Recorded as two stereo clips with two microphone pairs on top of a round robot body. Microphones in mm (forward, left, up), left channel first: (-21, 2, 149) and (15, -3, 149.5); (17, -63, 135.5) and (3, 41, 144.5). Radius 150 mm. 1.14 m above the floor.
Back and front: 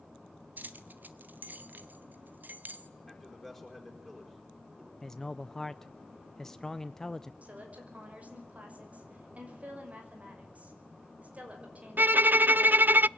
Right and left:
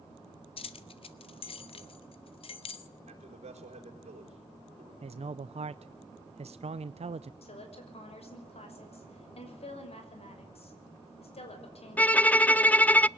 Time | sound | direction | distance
0.6 | keys jangling | 45° right | 0.9 m
3.1 | a man speaking | 80° left | 5 m
5.0 | a man speaking | 95° left | 0.8 m
7.4 | a woman speaking | 60° right | 6.5 m
12.0 | a violin | 15° right | 0.5 m